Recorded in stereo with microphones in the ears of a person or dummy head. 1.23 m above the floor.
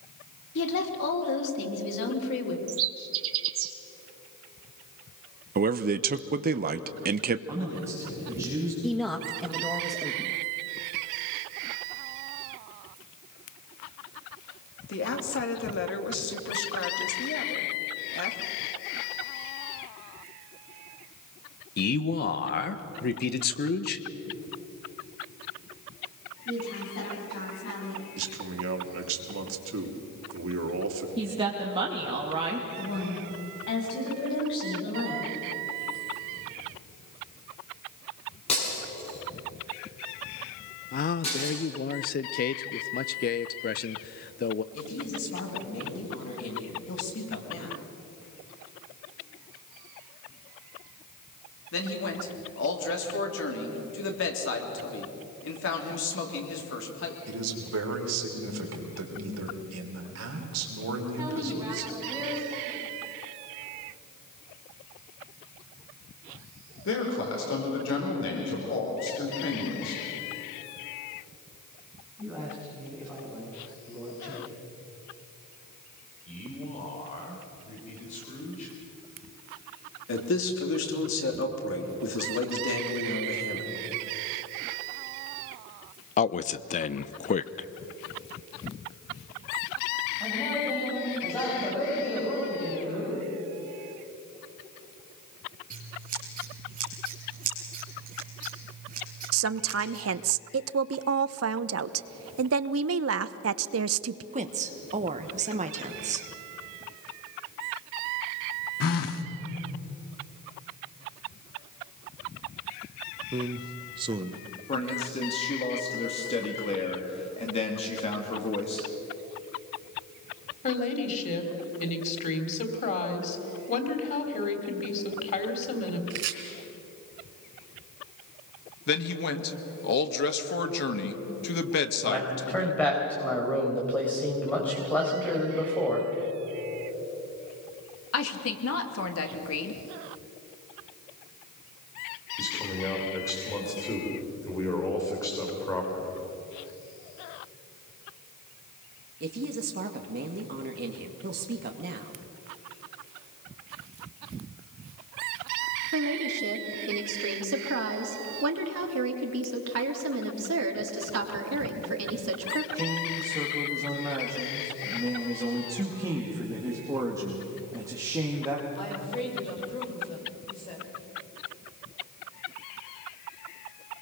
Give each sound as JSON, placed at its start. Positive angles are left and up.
{"t": 0.6, "sound": "a woman speaking", "side_deg": 65, "distance_m": 4.0}
{"t": 2.7, "sound": "a bird", "side_deg": -75, "distance_m": 1.5}
{"t": 5.5, "sound": "a man speaking", "side_deg": -45, "distance_m": 0.7}
{"t": 7.5, "sound": "a man speaking", "side_deg": -15, "distance_m": 7.0}
{"t": 8.8, "sound": "a woman speaking", "side_deg": 5, "distance_m": 1.5}
{"t": 14.9, "sound": "a woman speaking", "side_deg": 60, "distance_m": 2.0}
{"t": 21.8, "sound": "a man speaking", "side_deg": 50, "distance_m": 1.2}
{"t": 26.4, "sound": "a woman speaking", "side_deg": 65, "distance_m": 8.5}
{"t": 28.2, "sound": "a man speaking", "side_deg": -80, "distance_m": 2.5}
{"t": 31.2, "sound": "a woman speaking", "side_deg": -25, "distance_m": 2.0}
{"t": 32.8, "sound": "a woman speaking", "side_deg": 65, "distance_m": 8.5}
{"t": 38.5, "sound": "breaking glass", "side_deg": 35, "distance_m": 7.5}
{"t": 40.9, "sound": "a man speaking", "side_deg": 45, "distance_m": 0.6}
{"t": 44.7, "sound": "a woman speaking", "side_deg": 80, "distance_m": 5.5}
{"t": 51.7, "sound": "a man speaking", "side_deg": 65, "distance_m": 3.0}
{"t": 57.3, "sound": "a man speaking", "side_deg": -90, "distance_m": 3.5}
{"t": 61.2, "sound": "a woman speaking", "side_deg": -10, "distance_m": 8.5}
{"t": 66.8, "sound": "a man speaking", "side_deg": 70, "distance_m": 4.0}
{"t": 72.2, "sound": "a man speaking", "side_deg": 10, "distance_m": 9.5}
{"t": 76.2, "sound": "a man speaking", "side_deg": 40, "distance_m": 4.0}
{"t": 80.1, "sound": "a man speaking", "side_deg": 70, "distance_m": 3.0}
{"t": 86.2, "sound": "a man speaking", "side_deg": 40, "distance_m": 0.6}
{"t": 90.2, "sound": "a man speaking", "side_deg": 15, "distance_m": 8.0}
{"t": 95.7, "sound": "scissors", "side_deg": -45, "distance_m": 3.5}
{"t": 99.3, "sound": "a woman speaking", "side_deg": -75, "distance_m": 0.8}
{"t": 104.3, "sound": "a woman speaking", "side_deg": -35, "distance_m": 1.2}
{"t": 108.8, "sound": "a phone buzzing", "side_deg": 55, "distance_m": 1.1}
{"t": 113.3, "sound": "a man speaking", "side_deg": -25, "distance_m": 0.9}
{"t": 114.7, "sound": "a man speaking", "side_deg": 35, "distance_m": 2.0}
{"t": 120.6, "sound": "a woman speaking", "side_deg": 40, "distance_m": 3.0}
{"t": 126.1, "sound": "chopping", "side_deg": -65, "distance_m": 4.0}
{"t": 128.9, "sound": "a man speaking", "side_deg": 60, "distance_m": 1.8}
{"t": 132.0, "sound": "a man speaking", "side_deg": 10, "distance_m": 5.0}
{"t": 138.1, "sound": "a woman speaking", "side_deg": 75, "distance_m": 2.0}
{"t": 142.4, "sound": "a man speaking", "side_deg": 20, "distance_m": 3.5}
{"t": 149.2, "sound": "a woman speaking", "side_deg": -50, "distance_m": 2.0}
{"t": 155.9, "sound": "a woman speaking", "side_deg": -80, "distance_m": 2.5}
{"t": 162.7, "sound": "a man speaking", "side_deg": -15, "distance_m": 2.5}
{"t": 168.8, "sound": "a woman speaking", "side_deg": 25, "distance_m": 6.0}